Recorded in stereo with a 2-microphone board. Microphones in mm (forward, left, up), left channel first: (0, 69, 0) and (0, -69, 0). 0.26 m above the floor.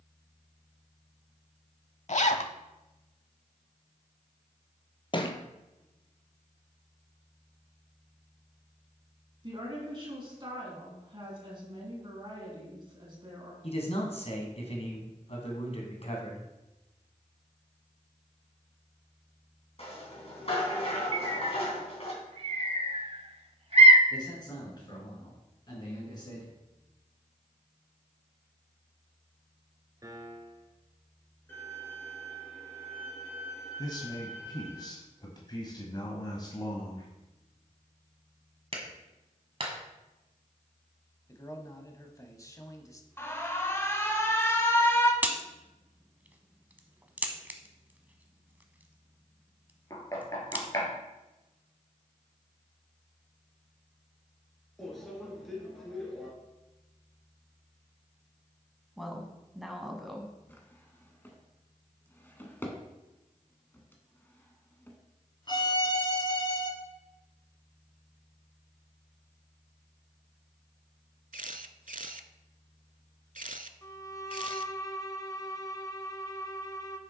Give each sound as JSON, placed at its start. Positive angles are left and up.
{"t": 2.1, "sound": "a zipper", "side_deg": 60, "distance_m": 0.6}
{"t": 5.1, "sound": "a thud", "side_deg": 35, "distance_m": 1.0}
{"t": 9.4, "sound": "a woman speaking", "side_deg": -35, "distance_m": 3.0}
{"t": 13.6, "sound": "a man speaking", "side_deg": 50, "distance_m": 2.5}
{"t": 19.8, "sound": "a rattle", "side_deg": 45, "distance_m": 3.0}
{"t": 21.1, "sound": "a bird", "side_deg": -45, "distance_m": 0.6}
{"t": 24.1, "sound": "a man speaking", "side_deg": 30, "distance_m": 3.5}
{"t": 30.0, "sound": "a piano", "side_deg": -25, "distance_m": 1.4}
{"t": 31.5, "sound": "a violin", "side_deg": 15, "distance_m": 4.0}
{"t": 33.8, "sound": "a man speaking", "side_deg": 35, "distance_m": 1.2}
{"t": 38.7, "sound": "a clap", "side_deg": -45, "distance_m": 1.6}
{"t": 41.3, "sound": "a man speaking", "side_deg": 25, "distance_m": 1.3}
{"t": 43.2, "sound": "an alarm", "side_deg": 20, "distance_m": 1.0}
{"t": 45.2, "sound": "a crack", "side_deg": -10, "distance_m": 1.0}
{"t": 49.9, "sound": "knocking", "side_deg": 25, "distance_m": 3.0}
{"t": 54.8, "sound": "a microwave", "side_deg": 0, "distance_m": 2.5}
{"t": 59.0, "sound": "a woman speaking", "side_deg": 0, "distance_m": 1.6}
{"t": 60.5, "sound": "a drawer", "side_deg": 15, "distance_m": 1.3}
{"t": 65.5, "sound": "a violin", "side_deg": 35, "distance_m": 1.0}
{"t": 71.3, "sound": "a camera shutter", "side_deg": -75, "distance_m": 0.5}
{"t": 73.8, "sound": "a violin", "side_deg": 25, "distance_m": 0.7}